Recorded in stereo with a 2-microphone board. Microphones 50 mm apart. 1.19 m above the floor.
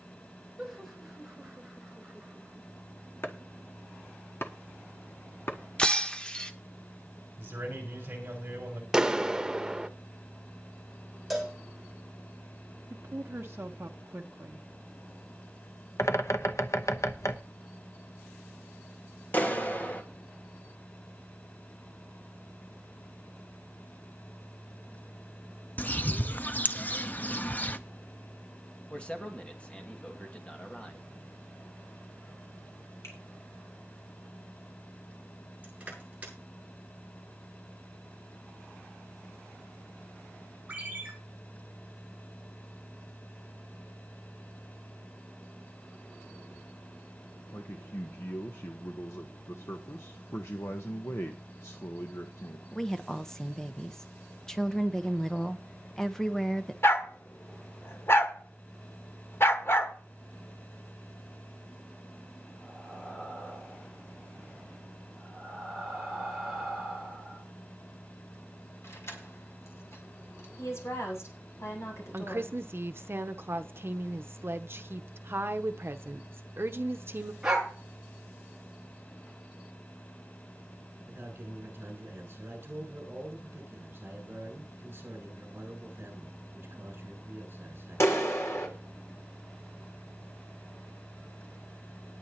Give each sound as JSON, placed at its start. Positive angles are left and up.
{"t": 0.6, "sound": "laughter", "side_deg": -5, "distance_m": 4.5}
{"t": 3.2, "sound": "chopping", "side_deg": 45, "distance_m": 1.3}
{"t": 5.8, "sound": "breaking glass", "side_deg": 20, "distance_m": 0.8}
{"t": 7.4, "sound": "a man speaking", "side_deg": -45, "distance_m": 5.5}
{"t": 8.9, "sound": "a clap", "side_deg": -10, "distance_m": 0.8}
{"t": 11.3, "sound": "a cowbell", "side_deg": -5, "distance_m": 3.0}
{"t": 12.9, "sound": "a woman speaking", "side_deg": -50, "distance_m": 1.1}
{"t": 16.0, "sound": "a bird", "side_deg": 75, "distance_m": 0.8}
{"t": 19.3, "sound": "a clap", "side_deg": 35, "distance_m": 1.8}
{"t": 25.8, "sound": "a bird", "side_deg": 35, "distance_m": 0.7}
{"t": 28.9, "sound": "a man speaking", "side_deg": 20, "distance_m": 1.9}
{"t": 33.0, "sound": "a finger snap", "side_deg": 70, "distance_m": 5.0}
{"t": 35.6, "sound": "crushing", "side_deg": -30, "distance_m": 9.0}
{"t": 40.7, "sound": "a ringtone", "side_deg": -30, "distance_m": 8.0}
{"t": 47.5, "sound": "a man speaking", "side_deg": 55, "distance_m": 1.0}
{"t": 52.7, "sound": "a woman speaking", "side_deg": 10, "distance_m": 1.1}
{"t": 56.8, "sound": "a dog barking", "side_deg": 55, "distance_m": 1.2}
{"t": 62.6, "sound": "breathing", "side_deg": 0, "distance_m": 8.5}
{"t": 68.8, "sound": "keys jangling", "side_deg": 60, "distance_m": 3.5}
{"t": 70.6, "sound": "a woman speaking", "side_deg": 65, "distance_m": 7.5}
{"t": 72.1, "sound": "a woman speaking", "side_deg": -50, "distance_m": 0.8}
{"t": 77.4, "sound": "a dog barking", "side_deg": -10, "distance_m": 8.5}
{"t": 81.1, "sound": "a man speaking", "side_deg": -50, "distance_m": 7.0}
{"t": 88.0, "sound": "a clap", "side_deg": 65, "distance_m": 2.5}